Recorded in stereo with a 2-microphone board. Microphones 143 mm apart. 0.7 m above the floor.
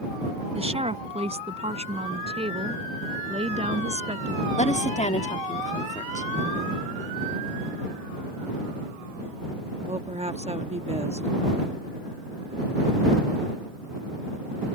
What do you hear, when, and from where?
0.5 s a woman speaking: 45° right (ahead or behind)
4.6 s a woman speaking: 55° left (ahead or behind)
9.9 s a woman speaking: 50° right (ahead or behind)